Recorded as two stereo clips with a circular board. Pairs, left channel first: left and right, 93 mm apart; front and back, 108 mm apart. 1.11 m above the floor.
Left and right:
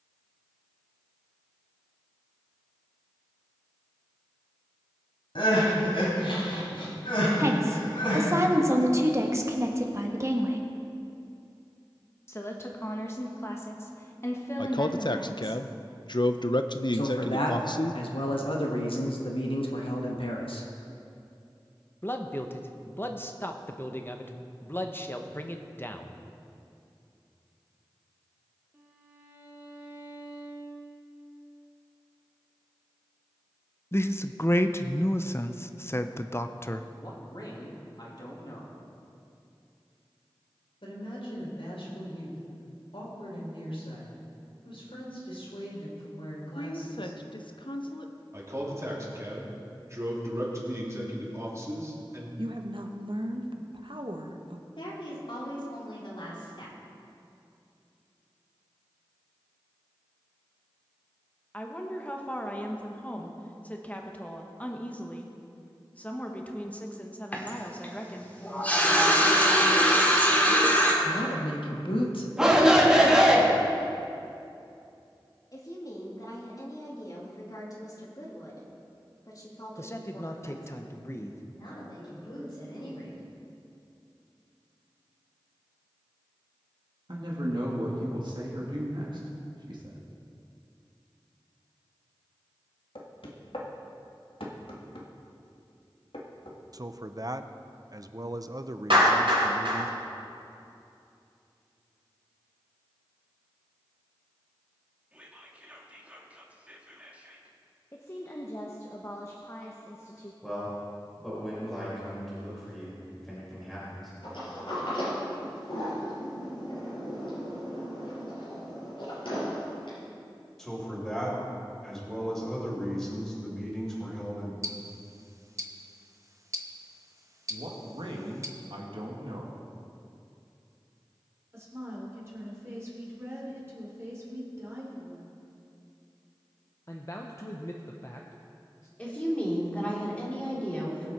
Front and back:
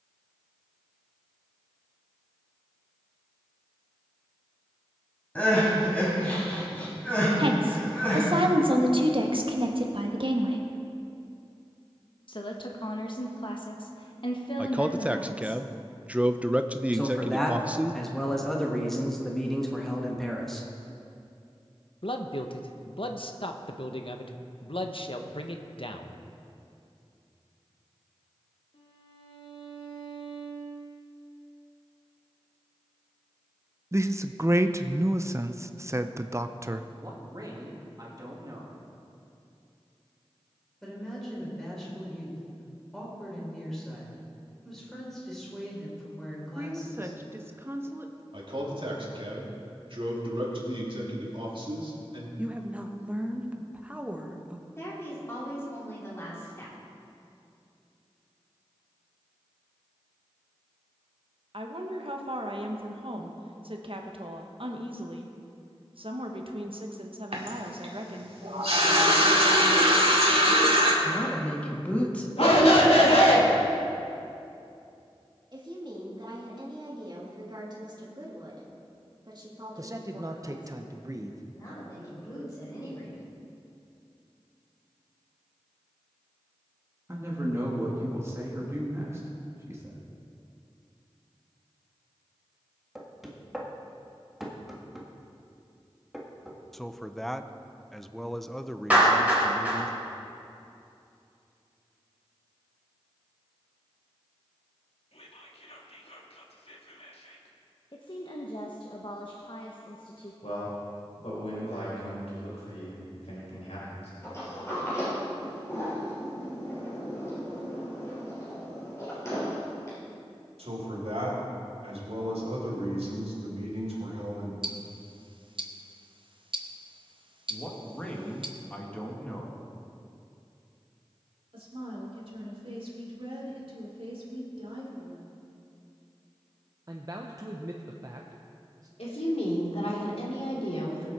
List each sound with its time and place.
5.3 s crying: 75° left, 3.5 m
7.4 s a woman speaking: 145° right, 1.4 m
12.3 s a woman speaking: 30° left, 1.6 m
14.6 s a man speaking: 105° left, 0.5 m
16.9 s a man speaking: 85° left, 1.3 m
22.0 s a man speaking: 25° left, 0.9 m
28.7 s a violin: 25° right, 1.7 m
33.9 s a man speaking: 130° left, 0.5 m
36.9 s a man speaking: 130° left, 2.5 m
40.8 s a woman speaking: 85° left, 4 m
46.5 s a woman speaking: 115° left, 1.0 m
48.3 s a man speaking: 145° right, 2.5 m
52.4 s a woman speaking: 105° right, 1.1 m
54.8 s a woman speaking: 65° left, 3 m
61.5 s a woman speaking: 160° left, 1.3 m
67.3 s a running tap: 160° left, 1.9 m
71.0 s a woman speaking: 75° left, 1.7 m
72.4 s a shout: 10° right, 2.5 m
75.5 s a woman speaking: 135° left, 2 m
79.8 s a man speaking: 135° left, 0.9 m
81.5 s a woman speaking: 55° left, 5.5 m
87.1 s a man speaking: 120° right, 2 m
93.0 s knocking: 90° left, 1.6 m
96.7 s a man speaking: 85° right, 0.5 m
98.9 s a clap: 105° right, 4 m
105.1 s whispering: 15° right, 1.8 m
107.9 s a woman speaking: 30° left, 1.1 m
110.4 s a man speaking: straight ahead, 4 m
114.2 s a sliding door: 65° left, 5 m
120.6 s a man speaking: 175° left, 3 m
124.6 s ticking: 145° right, 0.9 m
127.5 s a man speaking: 75° right, 1.9 m
131.5 s a woman speaking: 150° right, 3 m
136.9 s a man speaking: 135° left, 0.7 m
139.0 s a woman speaking: 15° left, 3 m